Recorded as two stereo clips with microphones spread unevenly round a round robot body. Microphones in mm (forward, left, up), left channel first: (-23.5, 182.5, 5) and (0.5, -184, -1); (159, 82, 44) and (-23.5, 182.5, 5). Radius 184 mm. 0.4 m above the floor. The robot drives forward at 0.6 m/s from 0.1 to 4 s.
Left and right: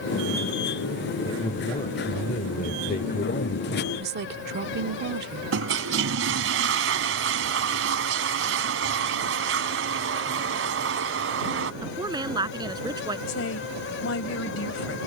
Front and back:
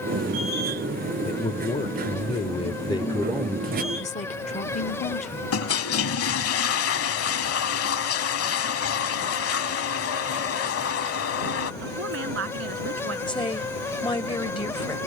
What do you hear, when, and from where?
1.2 s a man speaking: 20° left; by 3.8 s 90° left
3.9 s a woman speaking: 65° right; by 5.4 s 70° right
5.5 s a toilet flushing: 30° right
11.8 s a woman speaking: 165° right
13.3 s a woman speaking: 45° left